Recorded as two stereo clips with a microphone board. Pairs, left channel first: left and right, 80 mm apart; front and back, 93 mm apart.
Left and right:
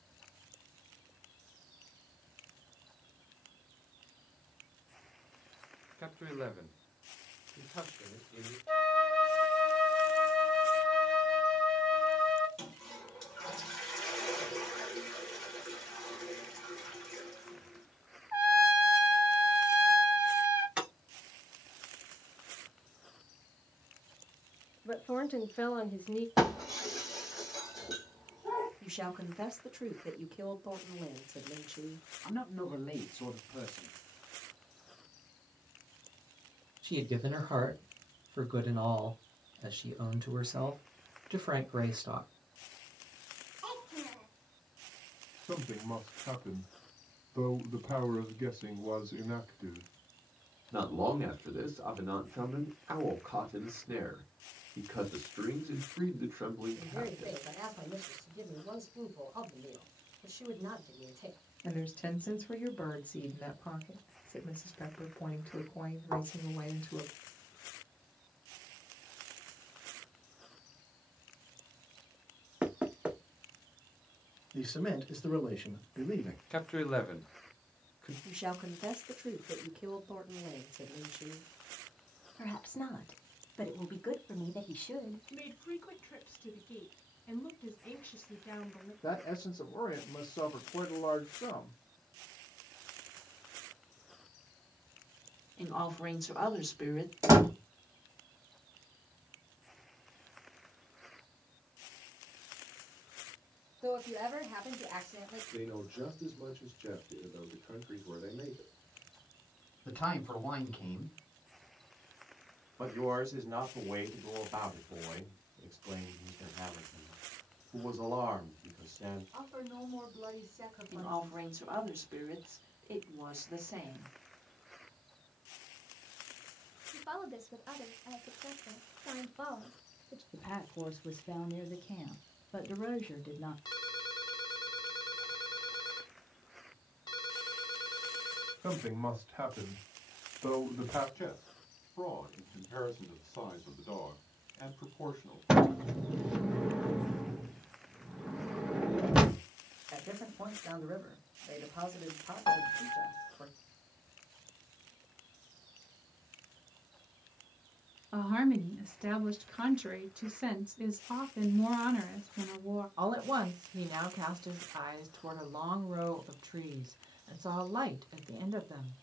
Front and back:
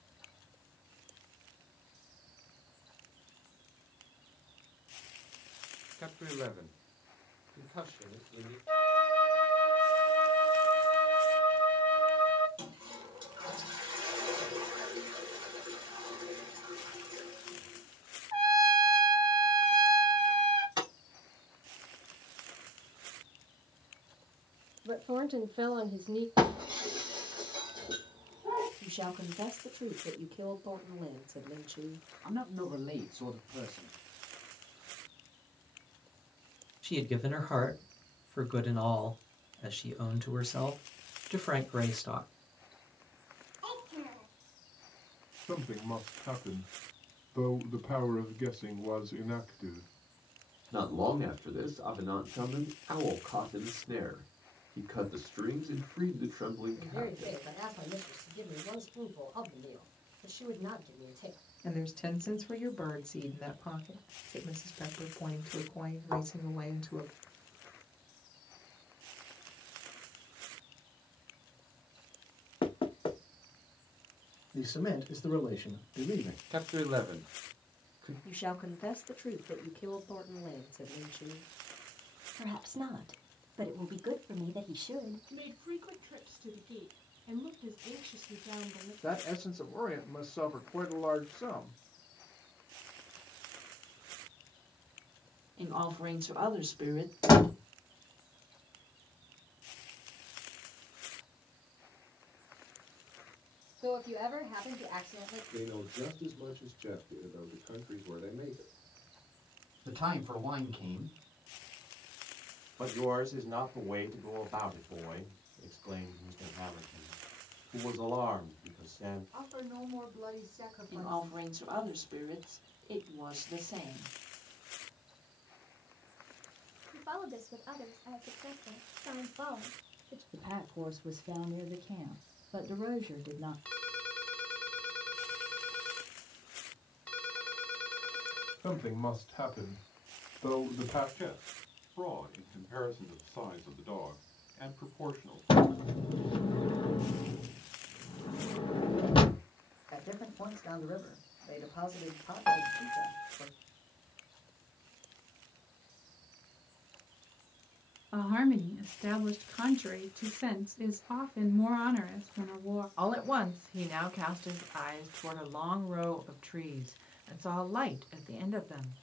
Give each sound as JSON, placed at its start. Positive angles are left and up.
{"t": 6.0, "sound": "a man speaking", "azimuth_deg": -105, "distance_m": 0.6}
{"t": 8.7, "sound": "a flute", "azimuth_deg": 30, "distance_m": 0.5}
{"t": 12.6, "sound": "a toilet flushing", "azimuth_deg": 170, "distance_m": 1.5}
{"t": 18.3, "sound": "a trumpet", "azimuth_deg": -155, "distance_m": 1.7}
{"t": 20.8, "sound": "breaking glass", "azimuth_deg": -165, "distance_m": 1.5}
{"t": 24.9, "sound": "a woman speaking", "azimuth_deg": 160, "distance_m": 0.5}
{"t": 26.4, "sound": "breaking glass", "azimuth_deg": -175, "distance_m": 1.7}
{"t": 28.8, "sound": "a woman speaking", "azimuth_deg": -170, "distance_m": 0.9}
{"t": 32.2, "sound": "a man speaking", "azimuth_deg": 160, "distance_m": 1.7}
{"t": 36.8, "sound": "a man speaking", "azimuth_deg": -90, "distance_m": 0.7}
{"t": 43.6, "sound": "a child speaking", "azimuth_deg": -175, "distance_m": 1.1}
{"t": 45.5, "sound": "a man speaking", "azimuth_deg": -105, "distance_m": 1.3}
{"t": 50.7, "sound": "a man speaking", "azimuth_deg": -140, "distance_m": 1.2}
{"t": 56.8, "sound": "a man speaking", "azimuth_deg": -140, "distance_m": 1.6}
{"t": 61.6, "sound": "a woman speaking", "azimuth_deg": 65, "distance_m": 0.8}
{"t": 66.1, "sound": "a thud", "azimuth_deg": -135, "distance_m": 1.6}
{"t": 72.6, "sound": "knocking", "azimuth_deg": -15, "distance_m": 0.6}
{"t": 74.5, "sound": "a man speaking", "azimuth_deg": 10, "distance_m": 1.1}
{"t": 76.5, "sound": "a man speaking", "azimuth_deg": 170, "distance_m": 0.7}
{"t": 78.2, "sound": "a woman speaking", "azimuth_deg": -35, "distance_m": 0.7}
{"t": 82.4, "sound": "a woman speaking", "azimuth_deg": 155, "distance_m": 0.7}
{"t": 85.3, "sound": "a woman speaking", "azimuth_deg": 160, "distance_m": 1.6}
{"t": 89.0, "sound": "a man speaking", "azimuth_deg": 80, "distance_m": 0.6}
{"t": 95.6, "sound": "a woman speaking", "azimuth_deg": 180, "distance_m": 1.2}
{"t": 97.2, "sound": "a door slam", "azimuth_deg": -45, "distance_m": 1.3}
{"t": 103.8, "sound": "a woman speaking", "azimuth_deg": -140, "distance_m": 1.2}
{"t": 105.5, "sound": "a man speaking", "azimuth_deg": -165, "distance_m": 1.3}
{"t": 109.8, "sound": "a man speaking", "azimuth_deg": 165, "distance_m": 1.5}
{"t": 112.8, "sound": "a man speaking", "azimuth_deg": -130, "distance_m": 1.6}
{"t": 119.3, "sound": "a woman speaking", "azimuth_deg": -140, "distance_m": 1.7}
{"t": 120.9, "sound": "a woman speaking", "azimuth_deg": -150, "distance_m": 1.3}
{"t": 126.9, "sound": "a woman speaking", "azimuth_deg": -170, "distance_m": 0.5}
{"t": 130.3, "sound": "a woman speaking", "azimuth_deg": 160, "distance_m": 0.6}
{"t": 133.7, "sound": "a ringtone", "azimuth_deg": 75, "distance_m": 0.7}
{"t": 138.6, "sound": "a man speaking", "azimuth_deg": -25, "distance_m": 1.1}
{"t": 141.2, "sound": "a man speaking", "azimuth_deg": 60, "distance_m": 1.0}
{"t": 145.5, "sound": "a sliding door", "azimuth_deg": -10, "distance_m": 0.5}
{"t": 149.9, "sound": "a man speaking", "azimuth_deg": -30, "distance_m": 1.1}
{"t": 152.5, "sound": "a piano", "azimuth_deg": 80, "distance_m": 0.6}
{"t": 158.1, "sound": "a woman speaking", "azimuth_deg": -140, "distance_m": 0.7}
{"t": 163.0, "sound": "a woman speaking", "azimuth_deg": -105, "distance_m": 0.7}